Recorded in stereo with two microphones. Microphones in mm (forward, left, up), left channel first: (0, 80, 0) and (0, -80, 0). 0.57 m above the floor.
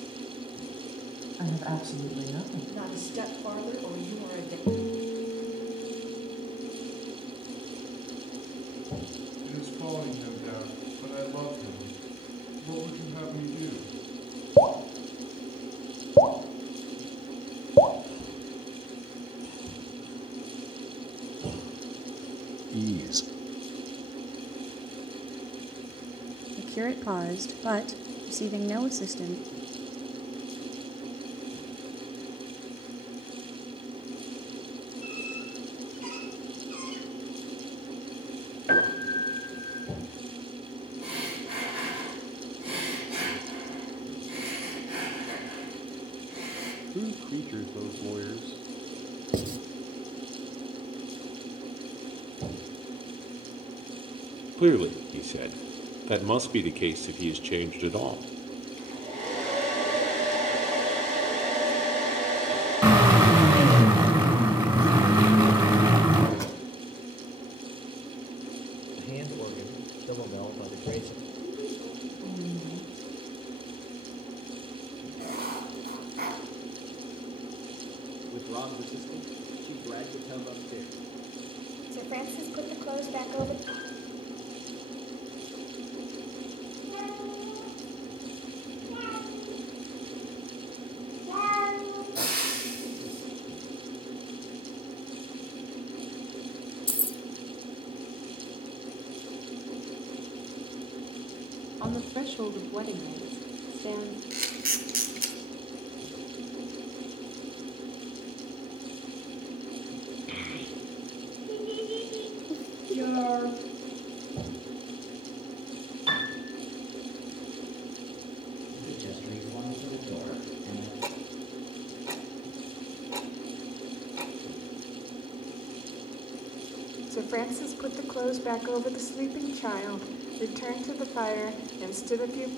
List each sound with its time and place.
1.4 s a woman speaking: 25° right (ahead or behind), 2.5 m
2.7 s a woman speaking: 55° right (ahead or behind), 3 m
4.7 s a guitar: 40° left (ahead or behind), 0.8 m
9.4 s a man speaking: 45° right (ahead or behind), 5 m
14.6 s dripping: 45° left (ahead or behind), 0.7 m
18.0 s a cough: 70° right (ahead or behind), 6 m
22.7 s a man speaking: 25° right (ahead or behind), 0.6 m
26.6 s a woman speaking: 15° right (ahead or behind), 0.8 m
35.0 s a squeak: 55° right (ahead or behind), 6 m
38.7 s a piano: 75° right (ahead or behind), 3 m
41.0 s breathing: 40° right (ahead or behind), 9 m
46.8 s a man speaking: 25° right (ahead or behind), 0.8 m
49.3 s writing: 55° right (ahead or behind), 1.0 m
54.6 s a man speaking: 45° right (ahead or behind), 0.8 m
58.8 s a hair dryer: 50° right (ahead or behind), 7 m
62.8 s a drill: 25° right (ahead or behind), 4 m
66.4 s a pop: 20° left (ahead or behind), 2 m
69.0 s a man speaking: 55° left (ahead or behind), 2.5 m
71.2 s a woman speaking: 25° right (ahead or behind), 9.5 m
75.2 s writing: 80° right, 2.5 m
78.3 s a man speaking: 30° right (ahead or behind), 1.6 m
81.9 s a woman speaking: 40° right (ahead or behind), 2.5 m
83.7 s a piano: 30° right (ahead or behind), 9.5 m
86.9 s a cat meowing: 40° right (ahead or behind), 6.5 m
92.2 s frying: 80° right, 5.5 m
96.9 s keys jangling: 35° left (ahead or behind), 0.6 m
101.8 s a woman speaking: 35° right (ahead or behind), 1.5 m
104.3 s a camera shutter: 70° right (ahead or behind), 2.5 m
110.3 s a child speaking: 55° right (ahead or behind), 4 m
112.5 s a giggle: 15° left (ahead or behind), 1.3 m
116.1 s a piano: 35° right (ahead or behind), 3.5 m
118.7 s a man speaking: 55° right (ahead or behind), 8.5 m
121.0 s ticking: 20° right (ahead or behind), 1.4 m
127.1 s a woman speaking: 20° left (ahead or behind), 1.9 m